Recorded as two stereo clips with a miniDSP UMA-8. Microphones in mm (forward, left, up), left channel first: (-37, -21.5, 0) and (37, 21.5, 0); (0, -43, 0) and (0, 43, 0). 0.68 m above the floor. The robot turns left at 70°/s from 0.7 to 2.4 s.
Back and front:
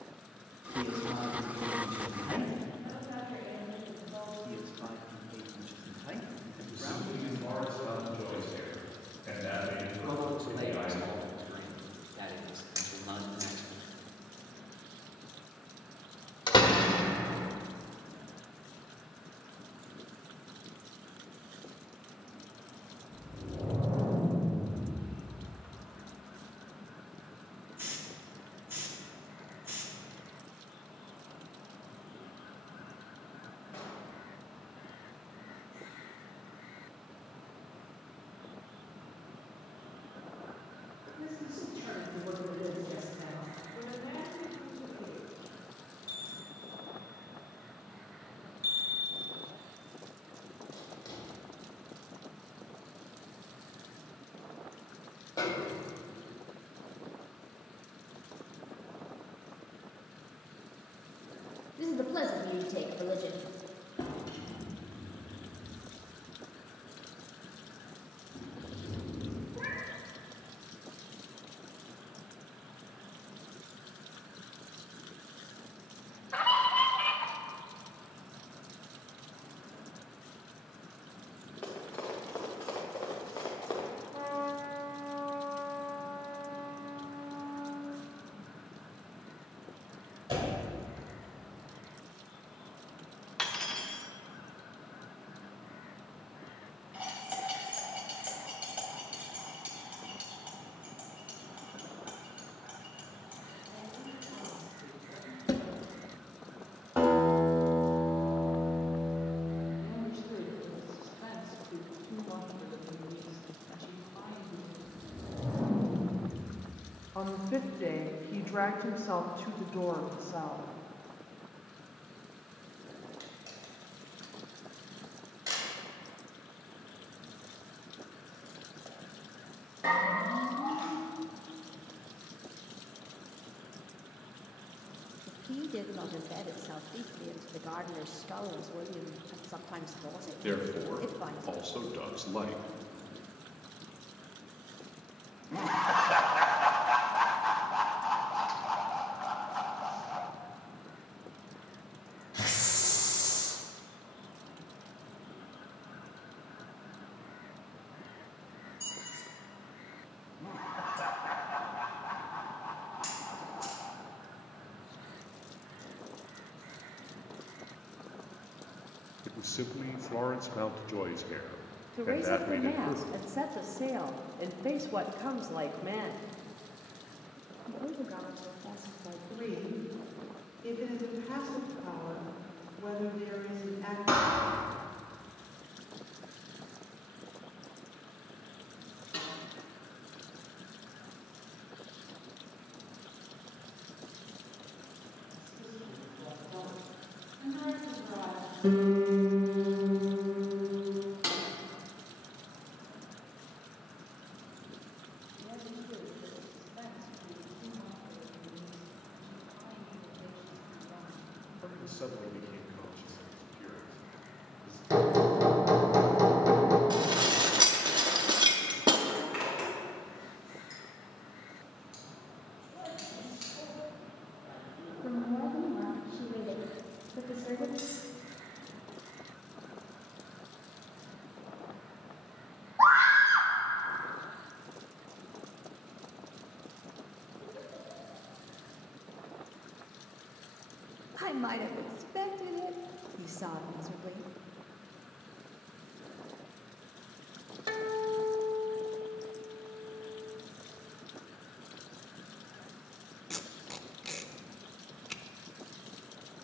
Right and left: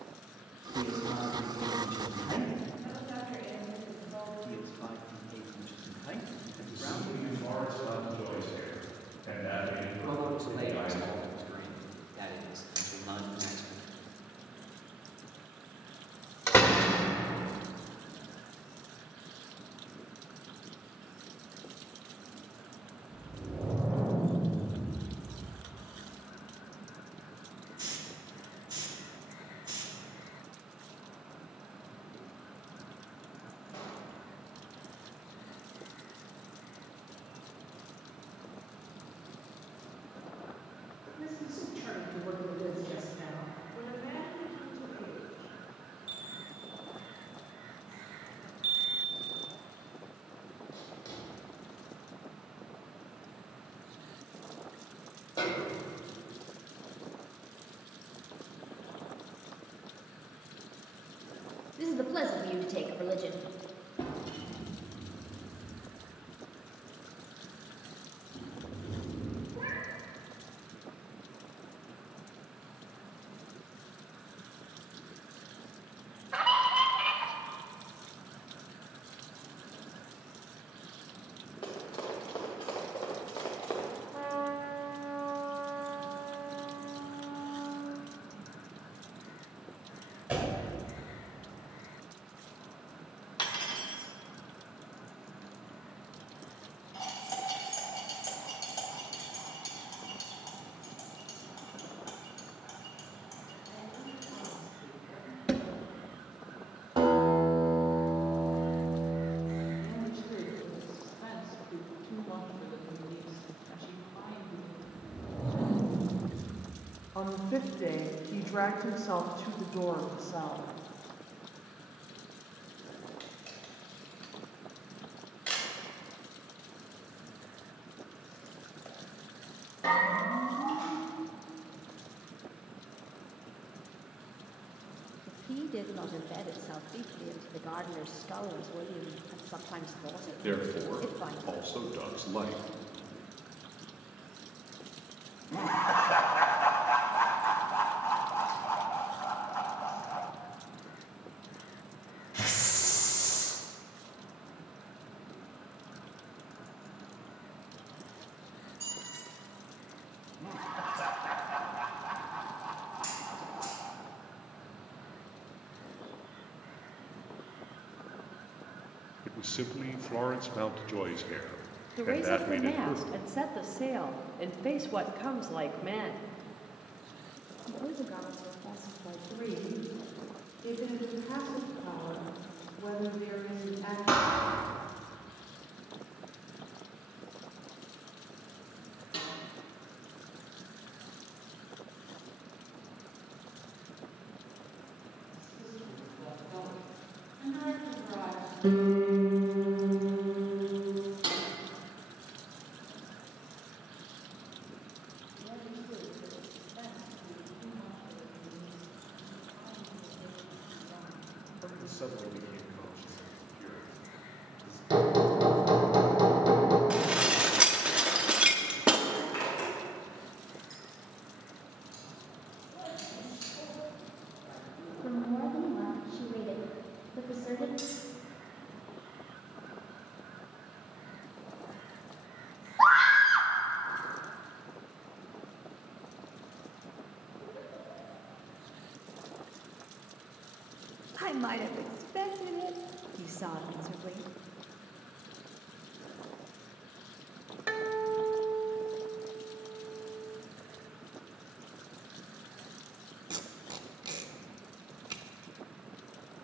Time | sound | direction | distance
0.7 | a man speaking | 55° left | 2.5 m
2.8 | a woman speaking | 5° left | 4.5 m
4.4 | a man speaking | 40° right | 1.3 m
6.6 | a man speaking | 75° right | 3.5 m
10.1 | a man speaking | 55° left | 1.3 m
12.8 | a camera shutter | 70° left | 1.0 m
16.5 | a door slam | 145° right | 1.5 m
23.1 | a whoosh | 20° left | 3 m
27.8 | a hiss | 85° left | 1.5 m
33.7 | an explosion | 85° right | 4 m
41.1 | a man speaking | 5° left | 1.9 m
43.7 | a woman speaking | 130° right | 2.5 m
46.1 | a chime | 105° right | 2 m
50.7 | writing | 115° right | 3 m
55.4 | a snare drum | 110° right | 0.9 m
61.8 | a woman speaking | 165° right | 0.9 m
64.0 | a drawer | 110° right | 2.5 m
69.5 | a cat meowing | 75° left | 2.5 m
76.3 | a scream | 160° left | 0.9 m
81.6 | running footsteps | 80° right | 3.5 m
84.1 | a trumpet | 25° left | 1.9 m
90.3 | a door slam | 20° left | 2.5 m
93.4 | cutlery clinking | 70° right | 0.8 m
96.9 | cutlery clinking | 45° right | 2 m
103.7 | a woman speaking | 15° right | 2.5 m
105.5 | a thud | 170° right | 0.9 m
107.0 | a guitar | 95° left | 1.8 m
109.8 | a woman speaking | 110° right | 1.8 m
114.8 | a whoosh | 35° right | 1.3 m
117.2 | a woman speaking | 105° right | 0.9 m
123.2 | a camera shutter | 15° right | 1.8 m
129.8 | a bell | 40° right | 4.5 m
135.3 | a woman speaking | 50° right | 0.6 m
140.4 | a man speaking | 105° left | 1.0 m
145.5 | laughter | 65° right | 0.7 m
152.3 | a hiss | 130° right | 1.4 m
158.8 | a squeak | 30° right | 1.3 m
160.4 | laughter | 160° left | 0.6 m
163.0 | a camera shutter | 60° right | 4 m
169.2 | a man speaking | 160° right | 0.5 m
172.0 | a woman speaking | 15° left | 0.8 m
177.7 | a woman speaking | 35° right | 0.7 m
179.3 | a woman speaking | 70° right | 2.5 m
184.1 | a thud | 30° right | 1.8 m
189.1 | a snare drum | 80° right | 3 m
195.3 | a woman speaking | 15° left | 4.5 m
198.6 | a piano | 60° left | 1.5 m
201.2 | a snare drum | 85° left | 2.5 m
205.4 | a woman speaking | 60° left | 2.5 m
211.6 | a man speaking | 100° right | 0.9 m
214.9 | hammering | 80° left | 1.2 m
216.9 | dishes clattering | 15° left | 0.7 m
219.1 | a zipper | 55° right | 4.5 m
222.7 | a man speaking | 85° right | 3.5 m
225.0 | a woman speaking | 100° right | 1.2 m
227.8 | cutlery clinking | 80° right | 1.8 m
232.8 | a scream | straight ahead | 1.4 m
237.4 | a giggle | 85° right | 1.9 m
241.2 | a woman speaking | 50° left | 0.6 m
247.7 | a guitar | 25° left | 0.9 m
253.3 | tape being pulled | 120° left | 0.5 m